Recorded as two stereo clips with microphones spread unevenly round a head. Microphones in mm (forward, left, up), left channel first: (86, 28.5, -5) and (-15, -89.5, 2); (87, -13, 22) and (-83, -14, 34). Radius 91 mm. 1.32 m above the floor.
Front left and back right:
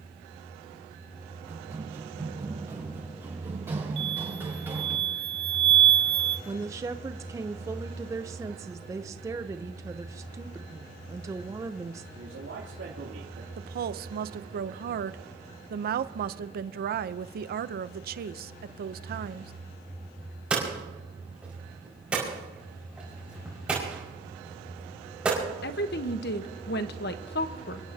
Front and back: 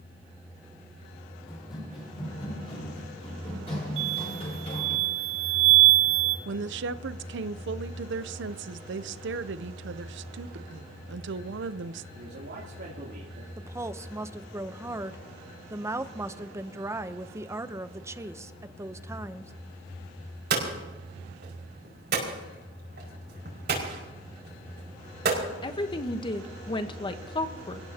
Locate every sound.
1.5 s running footsteps: 60° right, 6.5 m; by 5.0 s 55° right, 9.5 m
4.0 s an explosion: 130° right, 1.8 m
6.5 s a woman speaking: 155° left, 0.6 m
12.1 s a man speaking: 150° right, 3 m
13.6 s a woman speaking: 105° right, 0.7 m
20.5 s hammering: 145° left, 5.5 m
25.6 s a woman speaking: 60° left, 1.1 m